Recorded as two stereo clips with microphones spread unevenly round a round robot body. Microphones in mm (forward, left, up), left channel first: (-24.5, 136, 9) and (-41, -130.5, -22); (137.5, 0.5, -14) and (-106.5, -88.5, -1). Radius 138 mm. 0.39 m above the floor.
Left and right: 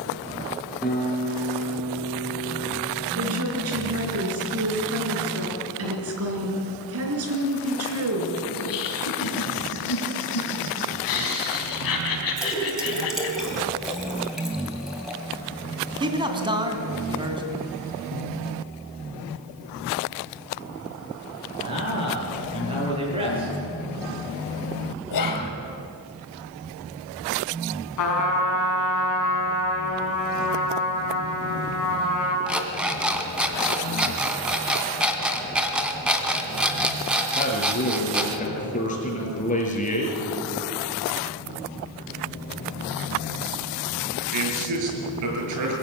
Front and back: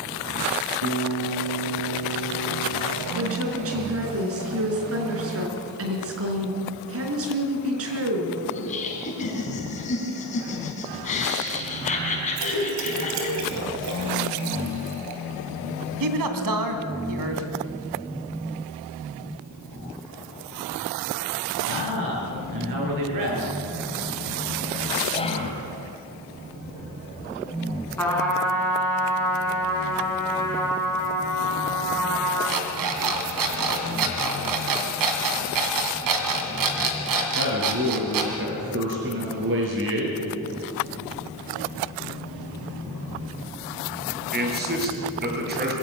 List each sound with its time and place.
0.8 s a guitar: straight behind, 6 m
3.1 s a woman speaking: 125° right, 4.5 m
8.5 s laughter: 85° left, 4 m
12.4 s a splash: straight behind, 3 m
16.0 s a man speaking: 165° right, 2.5 m
21.6 s a man speaking: 165° right, 8 m
25.1 s whispering: 85° left, 2 m
28.0 s a trumpet: 100° left, 4.5 m
32.5 s an alarm clock: straight behind, 2 m
37.4 s a man speaking: 150° left, 5.5 m
44.3 s a man speaking: 110° right, 6.5 m